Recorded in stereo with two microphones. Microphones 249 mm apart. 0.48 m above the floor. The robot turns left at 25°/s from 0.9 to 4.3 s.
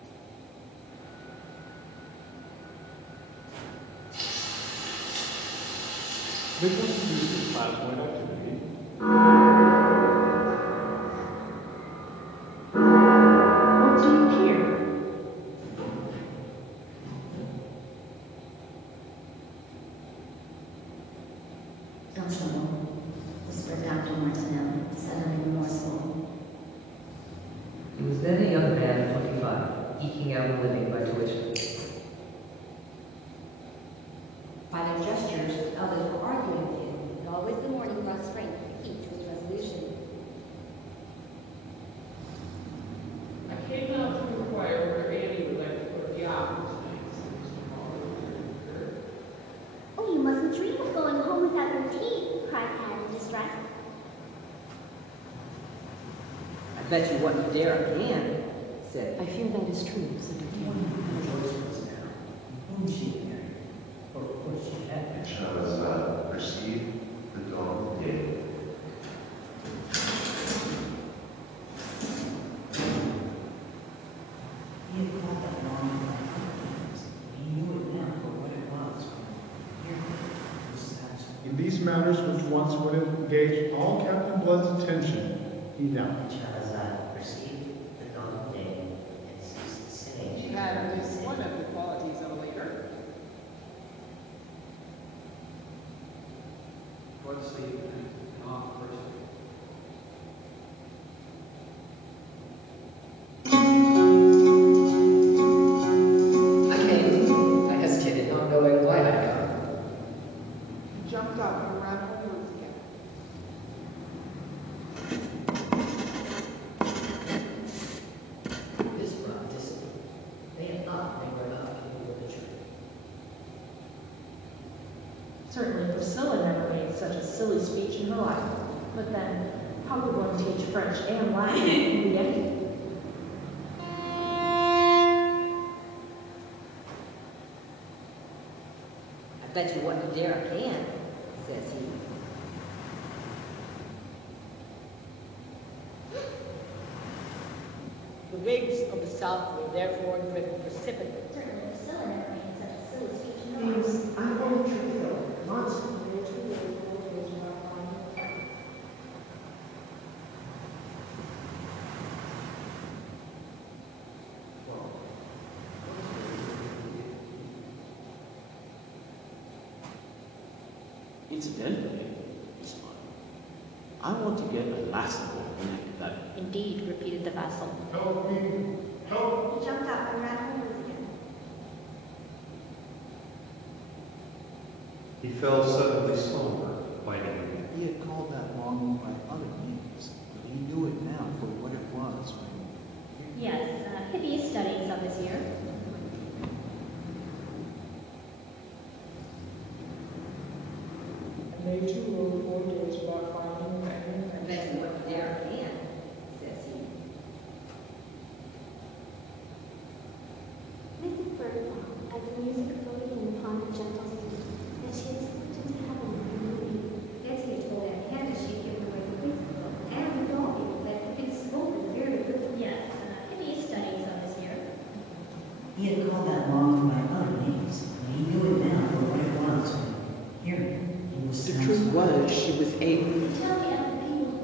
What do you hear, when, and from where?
4.1 s frying: centre (ahead or behind), 3 m; by 7.6 s 5° left (ahead or behind), 3 m
6.6 s a man speaking: 15° right (ahead or behind), 1.0 m
9.0 s a bell: 10° left (ahead or behind), 0.9 m
13.8 s a woman speaking: 20° left (ahead or behind), 0.7 m
15.6 s a drawer: 65° left (ahead or behind), 3 m
22.1 s a woman speaking: 35° left (ahead or behind), 1.8 m
28.0 s a man speaking: 10° right (ahead or behind), 2 m
31.5 s scissors: centre (ahead or behind), 2.5 m
34.7 s a woman speaking: 45° left (ahead or behind), 2.5 m
37.2 s a woman speaking: 30° left (ahead or behind), 0.9 m
43.5 s a woman speaking: 40° left (ahead or behind), 2.5 m
50.0 s a woman speaking: 20° left (ahead or behind), 0.9 m
56.8 s a man speaking: 15° right (ahead or behind), 0.7 m
59.2 s a woman speaking: 5° right (ahead or behind), 0.7 m
60.5 s a man speaking: 10° right (ahead or behind), 2.5 m
65.1 s a man speaking: 60° left (ahead or behind), 2.5 m
69.0 s a cupboard door: 60° left (ahead or behind), 2.0 m
74.9 s a man speaking: 25° right (ahead or behind), 1.7 m
81.4 s a man speaking: 50° right (ahead or behind), 1.0 m
86.2 s a man speaking: 55° left (ahead or behind), 2.5 m
90.3 s a woman speaking: 15° left (ahead or behind), 1.1 m
97.2 s a man speaking: 15° left (ahead or behind), 2 m
103.5 s a guitar: 20° right (ahead or behind), 1.1 m
106.7 s a man speaking: 30° left (ahead or behind), 1.6 m
110.9 s a woman speaking: 20° right (ahead or behind), 1.1 m
115.0 s writing: centre (ahead or behind), 0.6 m
118.9 s a man speaking: 55° left (ahead or behind), 1.3 m
125.5 s a woman speaking: 15° right (ahead or behind), 1.3 m
131.4 s a giggle: 50° left (ahead or behind), 1.6 m
133.8 s a violin: 20° right (ahead or behind), 0.9 m
139.4 s a man speaking: 20° right (ahead or behind), 0.9 m
146.1 s a gasp: 25° left (ahead or behind), 1.6 m
148.3 s a man speaking: centre (ahead or behind), 0.9 m
151.3 s a woman speaking: 30° left (ahead or behind), 1.0 m
153.6 s a woman speaking: 5° left (ahead or behind), 2.0 m
155.9 s a woman speaking: 45° right (ahead or behind), 1.8 m
158.2 s a piano: 35° right (ahead or behind), 2.5 m
164.7 s a man speaking: 55° left (ahead or behind), 1.6 m
171.3 s a man speaking: 15° right (ahead or behind), 0.8 m
176.3 s a woman speaking: 5° left (ahead or behind), 0.8 m
177.9 s a man speaking: 60° left (ahead or behind), 3 m
179.5 s a woman speaking: centre (ahead or behind), 2.5 m
185.2 s a man speaking: 30° right (ahead or behind), 1.3 m
187.7 s a man speaking: 20° right (ahead or behind), 0.7 m
193.3 s a woman speaking: 5° right (ahead or behind), 1.1 m
196.4 s a cupboard door: 5° right (ahead or behind), 0.7 m
201.5 s a woman speaking: 25° right (ahead or behind), 1.6 m
204.3 s a man speaking: 40° right (ahead or behind), 0.9 m
211.0 s a woman speaking: 5° left (ahead or behind), 1.7 m
217.2 s a woman speaking: 55° left (ahead or behind), 2 m
222.5 s a woman speaking: 45° left (ahead or behind), 1.9 m
225.8 s a man speaking: 35° left (ahead or behind), 2.5 m
231.5 s a woman speaking: 35° left (ahead or behind), 0.8 m
233.2 s a woman speaking: 35° left (ahead or behind), 2.5 m